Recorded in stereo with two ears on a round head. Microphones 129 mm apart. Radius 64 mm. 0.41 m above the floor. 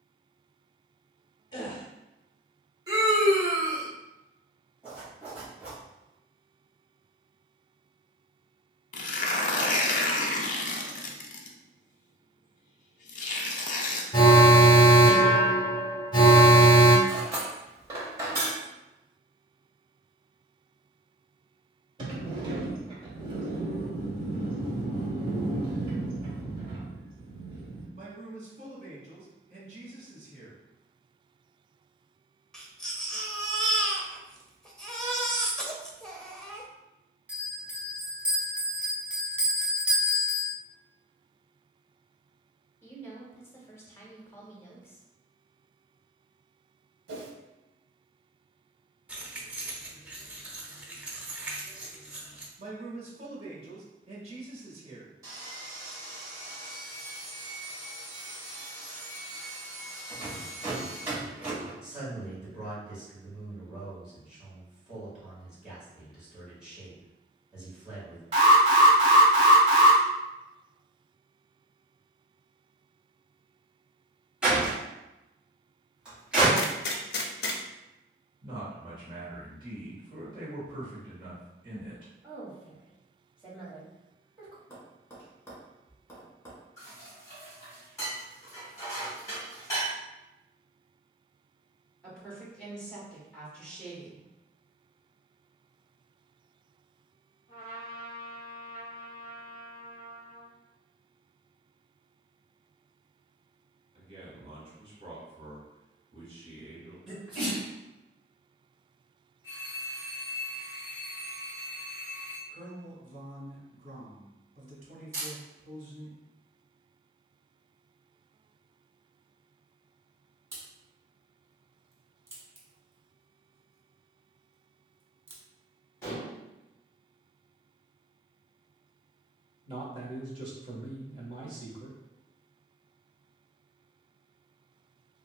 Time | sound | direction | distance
1.5 | a gasp | 30° left (ahead or behind) | 0.8 m
2.9 | a scream | 25° right (ahead or behind) | 0.9 m
4.8 | a zipper | 10° right (ahead or behind) | 1.5 m
8.9 | tearing paper | 55° left (ahead or behind) | 0.5 m
14.1 | an alarm | 30° left (ahead or behind) | 0.6 m
17.1 | cutlery clinking | 20° right (ahead or behind) | 0.9 m
22.0 | a sliding door | 35° right (ahead or behind) | 1.0 m
27.9 | a man speaking | 50° right (ahead or behind) | 1.4 m
32.5 | a baby crying | 5° left (ahead or behind) | 0.5 m
37.3 | a bell | 10° right (ahead or behind) | 1.1 m
42.8 | a woman speaking | 15° left (ahead or behind) | 0.8 m
47.1 | a whoosh | 85° right | 0.6 m
49.1 | keys jangling | 10° right (ahead or behind) | 0.6 m
52.6 | a man speaking | 45° right (ahead or behind) | 1.2 m
55.2 | sawing | 25° right (ahead or behind) | 1.6 m
60.1 | a rattle | 10° right (ahead or behind) | 1.7 m
61.8 | a man speaking | 5° right (ahead or behind) | 1.8 m
68.3 | an alarm | 40° right (ahead or behind) | 1.8 m
74.4 | a door slam | 5° right (ahead or behind) | 1.7 m
76.6 | a gunshot | 75° left (ahead or behind) | 0.5 m
78.4 | a man speaking | 35° right (ahead or behind) | 1.6 m
82.2 | a woman speaking | 5° right (ahead or behind) | 1.9 m
84.7 | tapping | 20° left (ahead or behind) | 1.3 m
86.8 | dishes clattering | 20° left (ahead or behind) | 1.9 m
92.0 | a woman speaking | 5° left (ahead or behind) | 1.3 m
97.5 | a trumpet | 30° left (ahead or behind) | 1.9 m
104.0 | a man speaking | 40° right (ahead or behind) | 1.5 m
107.1 | a sneeze | centre (ahead or behind) | 1.7 m
109.4 | a phone ringing | 20° right (ahead or behind) | 1.8 m
112.5 | a man speaking | 60° right (ahead or behind) | 1.4 m
115.1 | a camera shutter | 20° right (ahead or behind) | 1.4 m
120.5 | a crack | 20° right (ahead or behind) | 1.1 m
126.0 | dishes clattering | 20° left (ahead or behind) | 1.7 m
129.7 | a man speaking | 35° right (ahead or behind) | 1.0 m